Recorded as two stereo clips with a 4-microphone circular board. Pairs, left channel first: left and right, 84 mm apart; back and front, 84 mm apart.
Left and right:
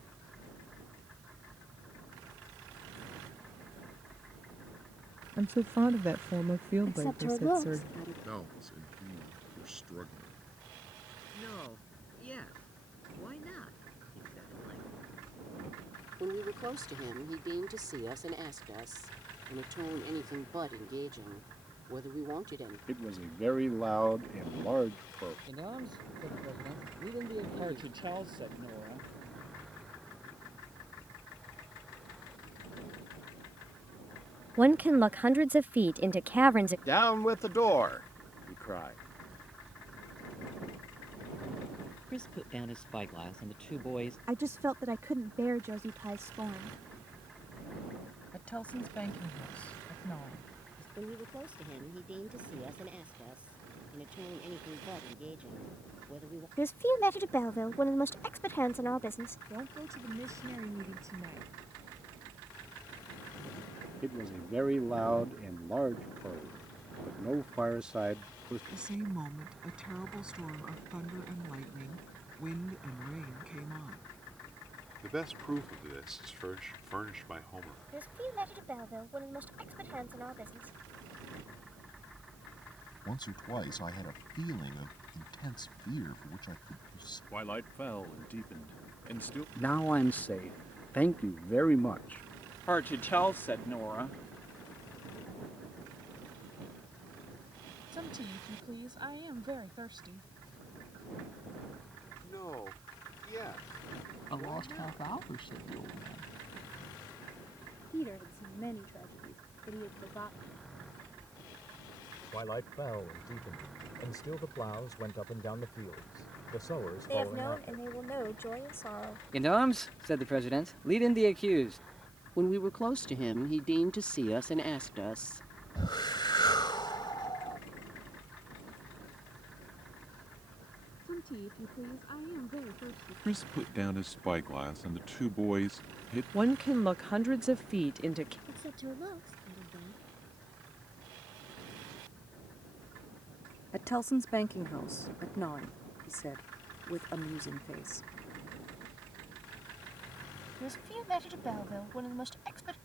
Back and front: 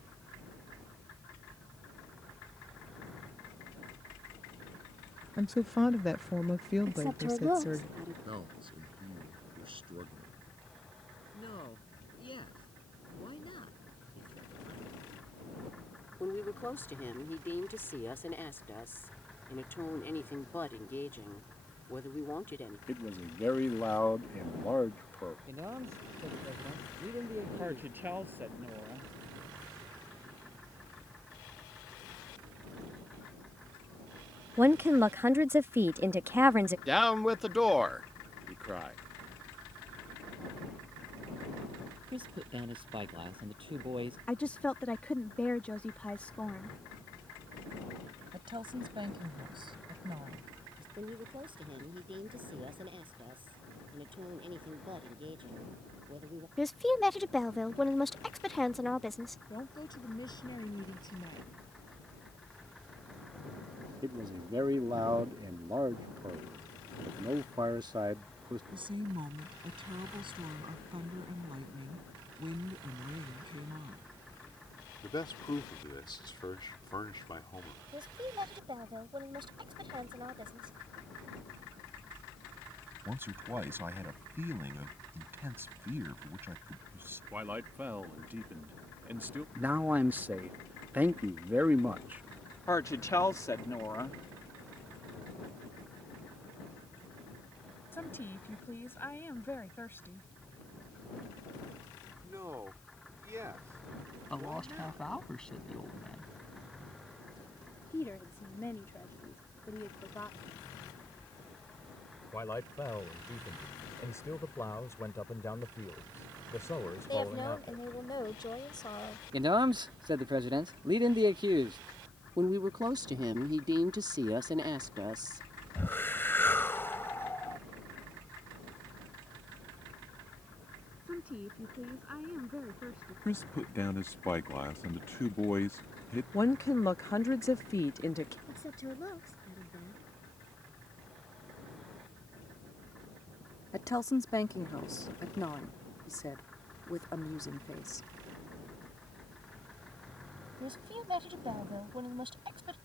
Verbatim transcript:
I'm so fond of that form of field labor, said Serge. No, and you were struggling. No, yeah, why not? When we were close to him, he deigned to see us and asked us, in a tone anything but engaging, whether we wanted anything. It was a very loud and large croak. In arms, said the President. Read in the hard to tell, said Nora. One can look hundreds of feet into caverns. Down with the door, he cried. Chris put down his spyglass and the two boys... I just felt that I couldn't bear Josie Pye's scorn. At Telson's banking house, at nine. When we were close to him, he deigned to see us and asked us, in a tone anything but engaging, whether we were... There's Fiametta de Belleville, one of the most expert hands in our business. Don't go to the missionary meeting tonight. It was a very loud and large croak, with no fireside push. At the same moment, a terrible storm of thunder and lightning, wind and rain came on. The best proof of this is first furnished by Homer. There's Fiametta de Belleville, one of the most expert hands in our business. Once or twice, I had a feeling of intense fear for which I could... Twilight fell and deepened, and still... Now I'm safe. Thank you very much. Hard to tell, said Nora. Some tea, if you please. I am very thirsty. No. Yes. A lost half hour, said the old man. Peter had seen many tragedies, but he had forgotten. Twilight fell and deepened, and still the plows went up and down the fields, the sowers they following have known after. And they will know joy and sorrow. In arms, said the President. Lead in the accused. When we were close to him, he deigned to see us and asked us, Some tea, if you please. I am very thirsty. Chris put down his spyglass, and the two boys hit... One can look hundreds of feet into... Except her looks, added Ben. At Telson's banking house, at nine, he said, with amusing face. There's Fiametta de Belleville, one of the most expert...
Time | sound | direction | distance
5.4 | a woman speaking | 85° right | ?
6.9 | a woman speaking | 45° left | ?
8.2 | a man speaking | 5° right | ?
11.3 | a man speaking | 165° left | ?
16.2 | a woman speaking | 120° right | ?
22.9 | a man speaking | 175° right | ?
25.5 | a man speaking | 60° right | ?
27.6 | a woman speaking | 65° right | ?
34.6 | a woman speaking | 35° right | ?
36.9 | a man speaking | 85° left | ?
42.1 | a man speaking | 10° left | ?
44.3 | a woman speaking | 115° right | ?
48.3 | a woman speaking | 15° left | ?
51.0 | a woman speaking | 15° right | ?
56.6 | a woman speaking | 95° left | ?
59.5 | a woman speaking | 145° right | ?
64.0 | a man speaking | 15° right | ?
68.7 | a woman speaking | 10° right | ?
75.0 | a man speaking | 175° right | ?
77.9 | a woman speaking | 20° right | ?
83.0 | a man speaking | 65° left | ?
87.3 | a man speaking | 45° left | ?
89.5 | a man speaking | 45° left | ?
92.7 | a woman speaking | 145° left | ?
97.9 | a woman speaking | 115° right | ?
102.2 | a man speaking | 50° left | ?
104.3 | a man speaking | 100° left | ?
107.9 | a woman speaking | 130° left | ?
112.3 | a man speaking | 125° left | ?
117.1 | a woman speaking | 150° left | ?
119.3 | a man speaking | 5° left | ?
122.4 | a woman speaking | 15° left | ?
125.8 | a whoosh | 115° left | ?
131.1 | a woman speaking | 75° left | ?
133.2 | a man speaking | straight behind | ?
136.3 | a woman speaking | 170° right | ?
138.5 | a woman speaking | 125° right | ?
143.7 | a woman speaking | 140° left | ?
150.6 | a woman speaking | straight ahead | ?